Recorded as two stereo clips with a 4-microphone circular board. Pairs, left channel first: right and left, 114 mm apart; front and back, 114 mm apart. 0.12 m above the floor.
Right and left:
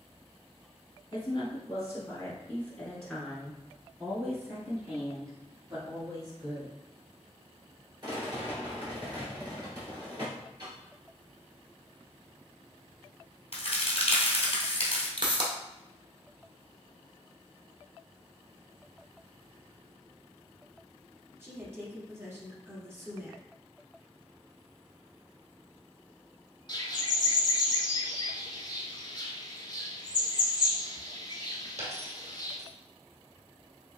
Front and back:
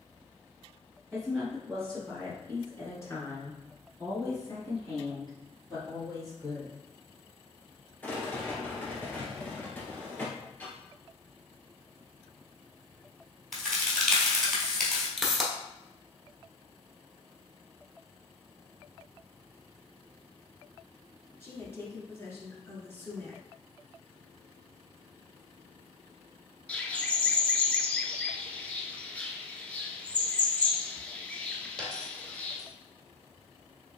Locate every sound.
1.1 s a woman speaking: 85° right, 1.9 m; by 6.8 s 45° left, 3 m
8.0 s a rattle: 65° left, 2.0 m
13.5 s a crack: 85° right, 1.5 m
15.2 s a pop: 90° left, 1.1 m
21.4 s a woman speaking: 40° left, 1.3 m
26.7 s a bird: 70° right, 0.6 m
31.8 s a dropped coin: 85° left, 1.6 m